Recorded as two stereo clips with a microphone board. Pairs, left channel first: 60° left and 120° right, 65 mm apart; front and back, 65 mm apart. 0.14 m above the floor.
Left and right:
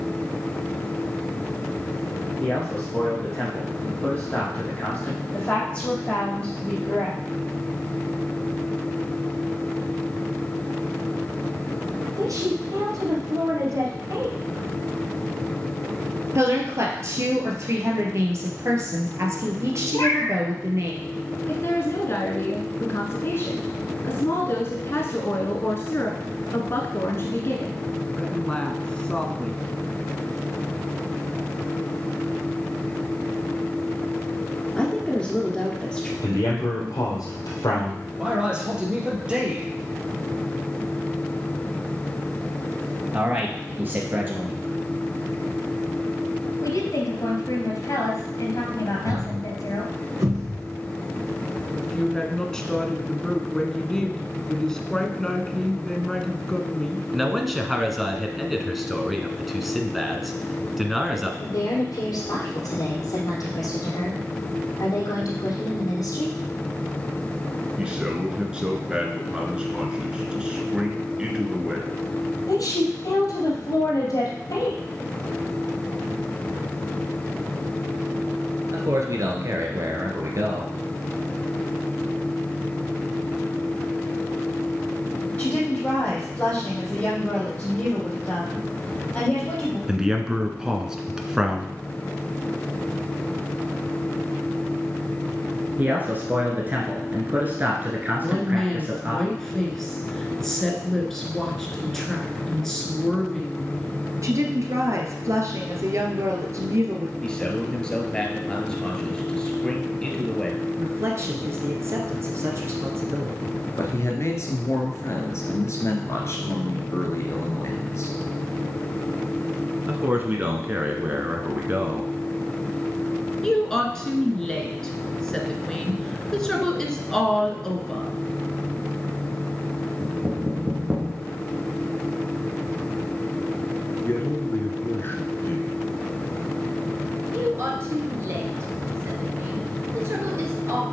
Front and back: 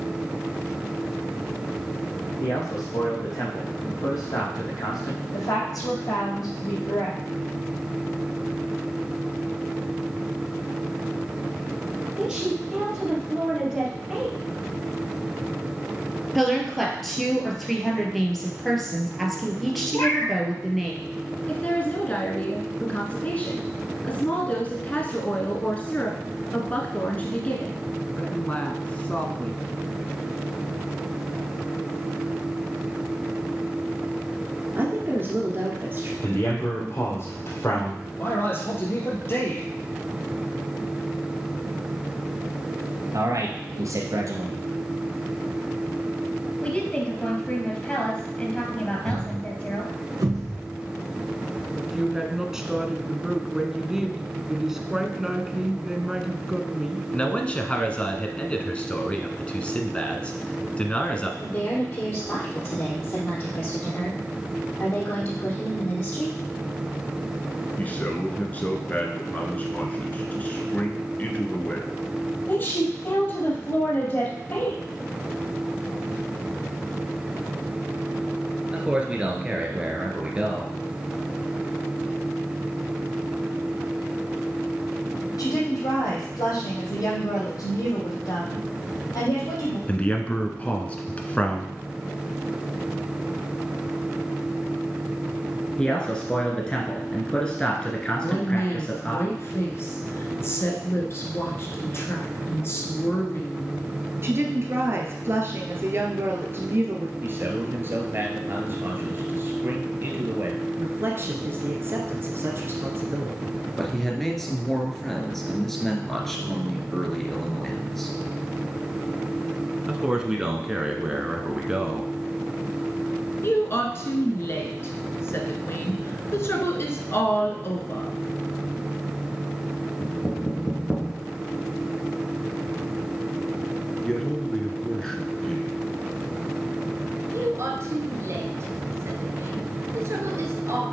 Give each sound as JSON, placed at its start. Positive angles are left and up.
{"t": 2.4, "sound": "a man speaking", "azimuth_deg": -5, "distance_m": 4.5}
{"t": 5.3, "sound": "a woman speaking", "azimuth_deg": -15, "distance_m": 5.5}
{"t": 12.2, "sound": "a woman speaking", "azimuth_deg": -100, "distance_m": 3.0}
{"t": 16.4, "sound": "a woman speaking", "azimuth_deg": -90, "distance_m": 2.5}
{"t": 19.9, "sound": "a cat meowing", "azimuth_deg": 35, "distance_m": 3.5}
{"t": 21.5, "sound": "a woman speaking", "azimuth_deg": 50, "distance_m": 1.3}
{"t": 28.2, "sound": "a man speaking", "azimuth_deg": 15, "distance_m": 1.2}
{"t": 34.8, "sound": "a woman speaking", "azimuth_deg": 140, "distance_m": 1.8}
{"t": 36.2, "sound": "a man speaking", "azimuth_deg": 50, "distance_m": 3.5}
{"t": 38.2, "sound": "a man speaking", "azimuth_deg": -45, "distance_m": 3.0}
{"t": 43.1, "sound": "a man speaking", "azimuth_deg": -175, "distance_m": 2.5}
{"t": 46.6, "sound": "a woman speaking", "azimuth_deg": 65, "distance_m": 3.0}
{"t": 49.1, "sound": "a thud", "azimuth_deg": -155, "distance_m": 2.5}
{"t": 51.8, "sound": "a woman speaking", "azimuth_deg": 120, "distance_m": 1.1}
{"t": 57.1, "sound": "a man speaking", "azimuth_deg": -35, "distance_m": 1.1}
{"t": 61.4, "sound": "a woman speaking", "azimuth_deg": 45, "distance_m": 3.5}
{"t": 67.8, "sound": "a man speaking", "azimuth_deg": -50, "distance_m": 1.8}
{"t": 72.5, "sound": "a woman speaking", "azimuth_deg": 50, "distance_m": 3.5}
{"t": 78.7, "sound": "a man speaking", "azimuth_deg": -110, "distance_m": 2.0}
{"t": 85.4, "sound": "a woman speaking", "azimuth_deg": -5, "distance_m": 5.0}
{"t": 89.9, "sound": "a man speaking", "azimuth_deg": -50, "distance_m": 1.2}
{"t": 95.8, "sound": "a man speaking", "azimuth_deg": -70, "distance_m": 1.6}
{"t": 98.2, "sound": "a woman speaking", "azimuth_deg": -20, "distance_m": 1.9}
{"t": 104.2, "sound": "a woman speaking", "azimuth_deg": -140, "distance_m": 2.0}
{"t": 107.2, "sound": "a man speaking", "azimuth_deg": 135, "distance_m": 1.9}
{"t": 110.8, "sound": "a man speaking", "azimuth_deg": -145, "distance_m": 2.0}
{"t": 113.8, "sound": "a man speaking", "azimuth_deg": 85, "distance_m": 1.8}
{"t": 119.9, "sound": "a man speaking", "azimuth_deg": -115, "distance_m": 1.4}
{"t": 123.4, "sound": "a woman speaking", "azimuth_deg": -15, "distance_m": 1.6}
{"t": 130.0, "sound": "knocking", "azimuth_deg": -65, "distance_m": 1.5}
{"t": 134.0, "sound": "a man speaking", "azimuth_deg": 75, "distance_m": 1.3}
{"t": 137.3, "sound": "a woman speaking", "azimuth_deg": -155, "distance_m": 1.9}